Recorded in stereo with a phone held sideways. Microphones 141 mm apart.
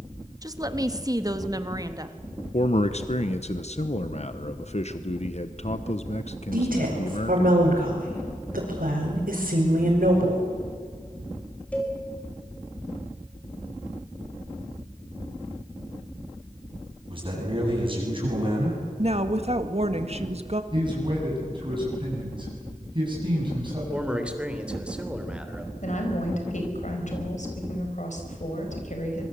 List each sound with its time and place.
0.4 s a woman speaking: 25° right (ahead or behind), 1.6 m
2.5 s a man speaking: 50° left (ahead or behind), 1.0 m
6.5 s a woman speaking: 85° right, 5.5 m
11.7 s a cowbell: 10° left (ahead or behind), 4.5 m
17.1 s a man speaking: 40° right (ahead or behind), 9.5 m
19.0 s a woman speaking: 50° right (ahead or behind), 1.8 m
20.7 s a man speaking: 35° right (ahead or behind), 7.5 m
23.9 s a man speaking: 5° right (ahead or behind), 3 m
25.8 s a woman speaking: 55° left (ahead or behind), 5 m